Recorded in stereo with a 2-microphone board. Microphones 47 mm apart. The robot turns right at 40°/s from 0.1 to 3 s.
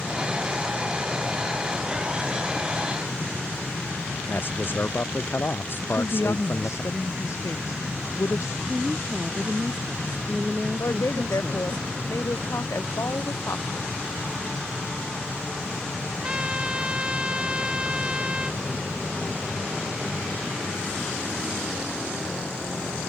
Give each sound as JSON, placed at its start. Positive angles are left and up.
{"t": 4.3, "sound": "a man speaking", "side_deg": 50}
{"t": 5.8, "sound": "a woman speaking", "side_deg": 85}
{"t": 8.7, "sound": "a woman speaking", "side_deg": 15}
{"t": 10.8, "sound": "a woman speaking", "side_deg": 85}
{"t": 16.2, "sound": "a trumpet", "side_deg": -20}